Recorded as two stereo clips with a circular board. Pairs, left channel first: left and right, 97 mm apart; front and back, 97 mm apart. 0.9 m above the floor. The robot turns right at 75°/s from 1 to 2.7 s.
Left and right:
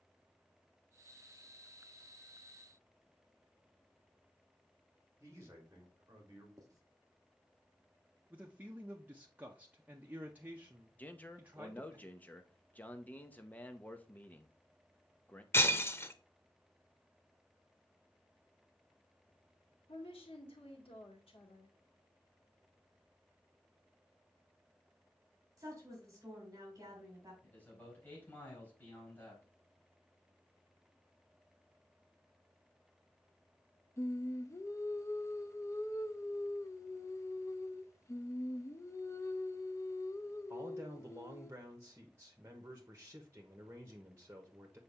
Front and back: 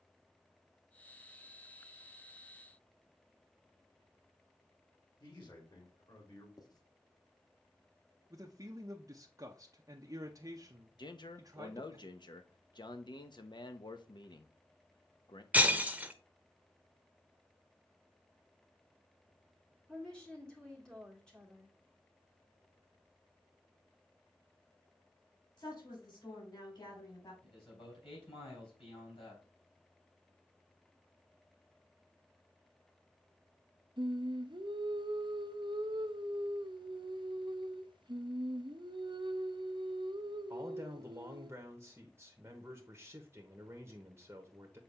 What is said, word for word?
These, I think, are the... With a feeling of disgust and irritation... Ginger or no ginger, John Dean's a man worth meeting. Grant... Permission to adore each other. Such was the storm now gathering about... It is about eight miles beyond that. All down the long brown seats, members were shifting and arranging themselves where to...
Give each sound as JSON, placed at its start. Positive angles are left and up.
{"t": 5.2, "sound": "a man speaking", "azimuth_deg": -35, "distance_m": 3.0}
{"t": 6.6, "sound": "writing", "azimuth_deg": -40, "distance_m": 1.3}
{"t": 8.3, "sound": "a man speaking", "azimuth_deg": -155, "distance_m": 0.6}
{"t": 11.0, "sound": "a man speaking", "azimuth_deg": 20, "distance_m": 0.8}
{"t": 15.5, "sound": "breaking glass", "azimuth_deg": 125, "distance_m": 0.6}
{"t": 19.9, "sound": "a woman speaking", "azimuth_deg": 85, "distance_m": 2.0}
{"t": 25.6, "sound": "a woman speaking", "azimuth_deg": -35, "distance_m": 4.0}
{"t": 27.4, "sound": "a man speaking", "azimuth_deg": 20, "distance_m": 4.0}
{"t": 34.0, "sound": "singing", "azimuth_deg": 145, "distance_m": 0.5}
{"t": 40.5, "sound": "a man speaking", "azimuth_deg": -135, "distance_m": 1.0}